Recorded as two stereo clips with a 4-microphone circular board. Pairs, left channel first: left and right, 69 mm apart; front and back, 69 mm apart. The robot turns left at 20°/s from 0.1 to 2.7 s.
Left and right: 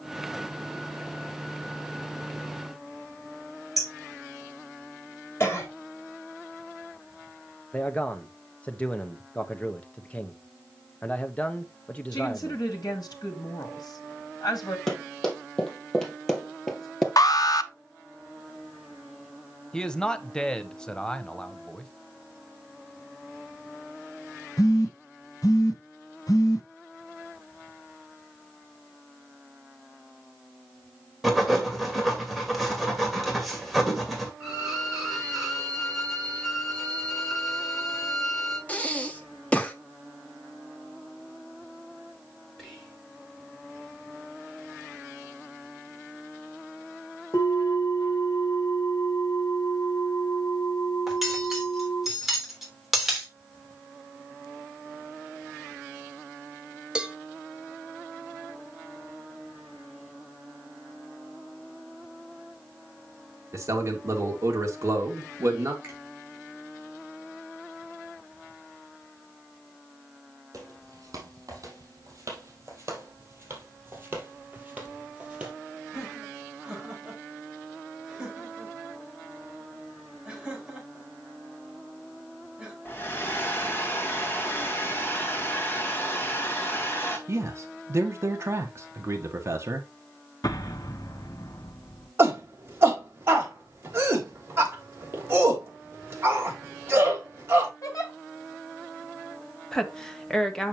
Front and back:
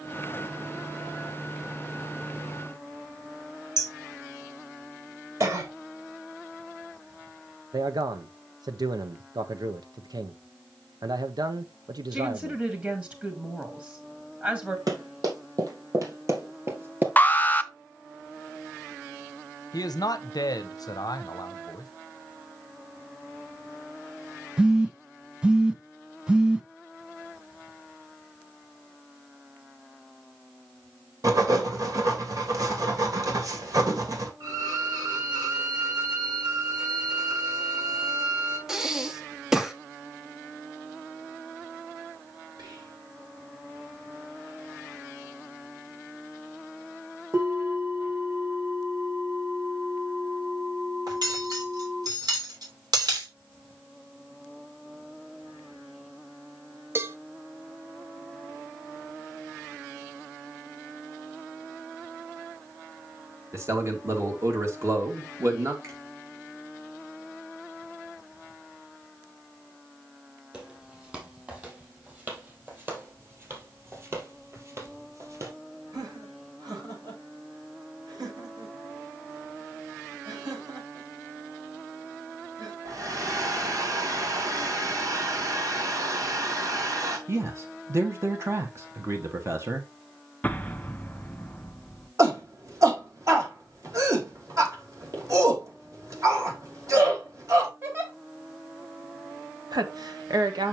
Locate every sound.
3.8 s hammering: straight behind, 4 m
5.4 s a cough: 140° left, 4 m
7.7 s a man speaking: 160° left, 0.9 m
12.1 s a woman speaking: 110° left, 1.8 m
14.9 s running footsteps: 175° left, 4 m
17.2 s an alarm: 65° left, 0.6 m
19.7 s a man speaking: 10° left, 0.8 m
24.6 s a phone buzzing: 105° left, 0.9 m
31.2 s writing: straight behind, 2 m
34.4 s a violin: 170° right, 6.5 m
38.7 s breathing: 115° left, 1.0 m
42.6 s whispering: straight behind, 4 m
47.3 s a bell: 130° left, 2.5 m
51.1 s cutlery clinking: 175° right, 3 m
57.0 s a cowbell: 155° right, 0.6 m
63.5 s a man speaking: 135° right, 2.0 m
65.8 s a finger snap: 145° right, 3.5 m
70.5 s footsteps: 110° right, 4 m; by 75.5 s 160° right, 3 m
75.9 s laughter: 165° right, 5.5 m
82.8 s a hair dryer: 145° left, 1.7 m
87.3 s a man speaking: 135° right, 1.1 m
90.4 s an explosion: 65° left, 0.7 m
92.2 s a shout: 145° right, 3 m
97.8 s a giggle: 130° left, 2.5 m
99.7 s a woman speaking: 170° left, 1.2 m